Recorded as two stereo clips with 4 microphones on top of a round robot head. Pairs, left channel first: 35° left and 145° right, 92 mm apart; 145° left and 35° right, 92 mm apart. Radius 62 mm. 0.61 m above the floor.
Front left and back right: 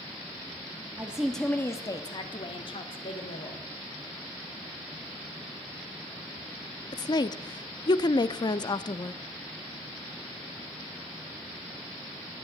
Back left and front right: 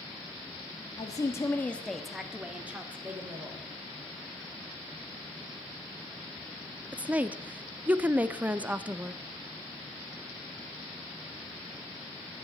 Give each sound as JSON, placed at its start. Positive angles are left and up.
{"t": 1.0, "sound": "a woman speaking", "azimuth_deg": 150, "distance_m": 1.3}
{"t": 6.9, "sound": "a woman speaking", "azimuth_deg": 35, "distance_m": 0.7}